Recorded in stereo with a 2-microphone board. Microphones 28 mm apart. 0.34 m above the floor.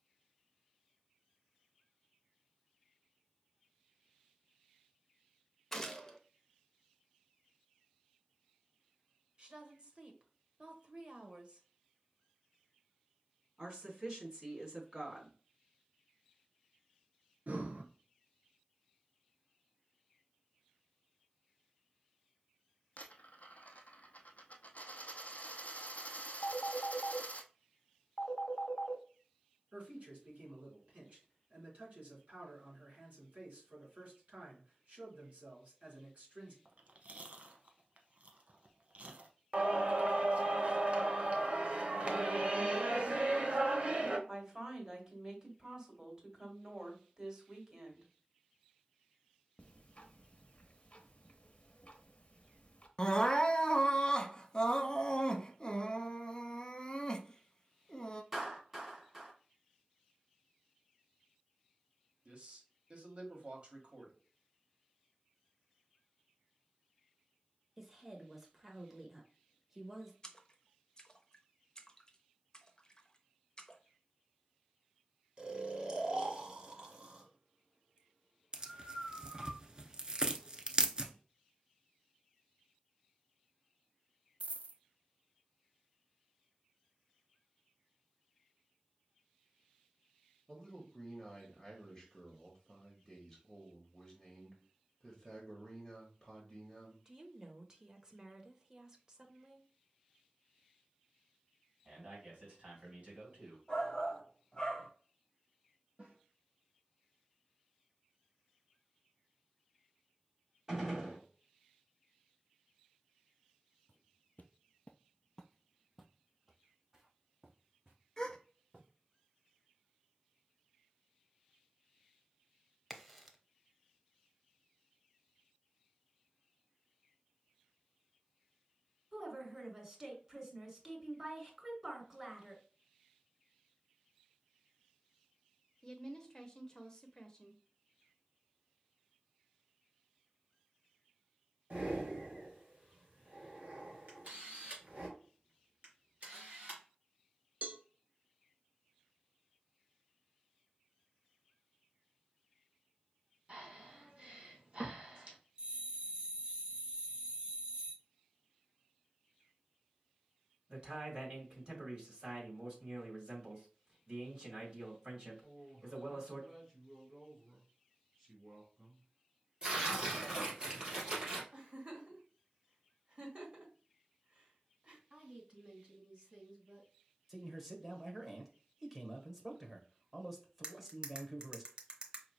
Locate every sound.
5.7 s a gunshot: 15° left (ahead or behind), 0.8 m
9.4 s a woman speaking: 35° right (ahead or behind), 1.1 m
13.6 s a woman speaking: 30° right (ahead or behind), 2.5 m
17.5 s breathing: 60° right (ahead or behind), 1.0 m
23.0 s a dropped coin: 60° left (ahead or behind), 0.7 m
26.4 s a phone ringing: 65° left (ahead or behind), 1.1 m
29.7 s a man speaking: 45° right (ahead or behind), 3 m
36.6 s chewing: 50° right (ahead or behind), 0.8 m
39.5 s singing: 40° right (ahead or behind), 0.9 m
44.3 s a woman speaking: 30° right (ahead or behind), 1.9 m
49.6 s ticking: 45° left (ahead or behind), 0.7 m
53.0 s crying: 30° left (ahead or behind), 0.6 m
58.3 s a clap: 10° right (ahead or behind), 3 m
62.2 s a man speaking: 45° right (ahead or behind), 1.4 m
67.8 s a woman speaking: 5° right (ahead or behind), 0.9 m
70.2 s a splash: 30° left (ahead or behind), 0.6 m
75.4 s snoring: 35° right (ahead or behind), 1.3 m
78.5 s tearing paper: 35° right (ahead or behind), 0.7 m
84.4 s a dropped coin: 60° right (ahead or behind), 0.5 m
90.5 s a man speaking: centre (ahead or behind), 1.2 m
97.0 s a woman speaking: 20° right (ahead or behind), 0.8 m
101.8 s a man speaking: 55° right (ahead or behind), 3 m
103.7 s a shout: 15° left (ahead or behind), 1.2 m
106.0 s a snare drum: 50° right (ahead or behind), 2.5 m
110.7 s a gunshot: 20° right (ahead or behind), 2.5 m
113.9 s footsteps: 65° left (ahead or behind), 0.8 m; by 118.9 s 25° right (ahead or behind), 2.5 m
118.2 s a gasp: 20° left (ahead or behind), 0.7 m
122.9 s a crack: 5° right (ahead or behind), 0.8 m
129.1 s a woman speaking: 15° right (ahead or behind), 1.9 m
135.8 s a woman speaking: 25° left (ahead or behind), 0.9 m
141.7 s breathing: 50° right (ahead or behind), 2.5 m
144.1 s a camera shutter: 50° right (ahead or behind), 3 m
147.6 s a cowbell: 50° right (ahead or behind), 0.7 m
153.5 s breathing: 40° right (ahead or behind), 2 m
155.6 s a bell: 30° right (ahead or behind), 1.3 m
160.7 s a man speaking: 30° right (ahead or behind), 2.5 m
165.4 s a man speaking: 5° right (ahead or behind), 2.5 m
169.6 s tearing paper: 30° right (ahead or behind), 2.5 m
171.5 s a giggle: 40° right (ahead or behind), 1.8 m
175.1 s a woman speaking: 35° right (ahead or behind), 2.5 m
177.3 s a man speaking: 10° right (ahead or behind), 1.3 m
180.6 s cutlery clinking: 35° right (ahead or behind), 0.9 m